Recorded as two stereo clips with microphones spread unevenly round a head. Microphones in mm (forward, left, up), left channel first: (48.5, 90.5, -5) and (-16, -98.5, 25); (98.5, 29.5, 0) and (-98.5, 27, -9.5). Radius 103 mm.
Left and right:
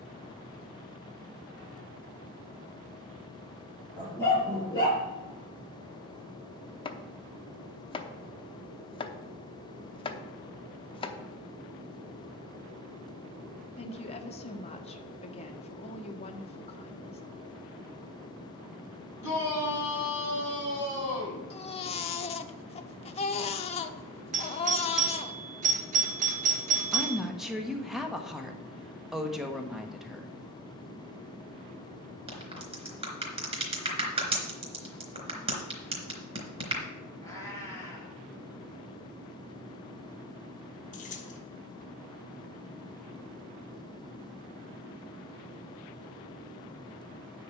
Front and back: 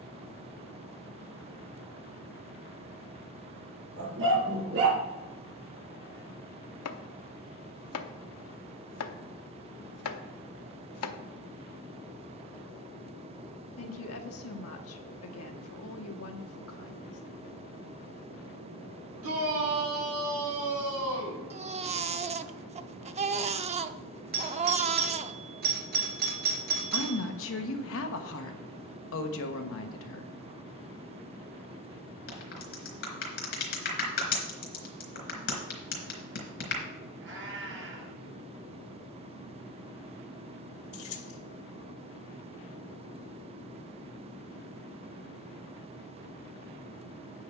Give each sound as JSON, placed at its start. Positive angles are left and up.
{"t": 4.0, "sound": "a dog barking", "azimuth_deg": 155, "distance_m": 5.5}
{"t": 6.8, "sound": "chopping", "azimuth_deg": 5, "distance_m": 0.9}
{"t": 13.8, "sound": "a woman speaking", "azimuth_deg": 10, "distance_m": 1.4}
{"t": 19.2, "sound": "a shout", "azimuth_deg": 175, "distance_m": 5.5}
{"t": 21.5, "sound": "a baby crying", "azimuth_deg": 135, "distance_m": 0.6}
{"t": 24.3, "sound": "a doorbell", "azimuth_deg": -160, "distance_m": 0.9}
{"t": 26.9, "sound": "a woman speaking", "azimuth_deg": -15, "distance_m": 1.3}
{"t": 32.3, "sound": "a crack", "azimuth_deg": -50, "distance_m": 3.5}
{"t": 37.2, "sound": "a cat meowing", "azimuth_deg": 150, "distance_m": 4.5}
{"t": 40.9, "sound": "keys jangling", "azimuth_deg": 15, "distance_m": 1.4}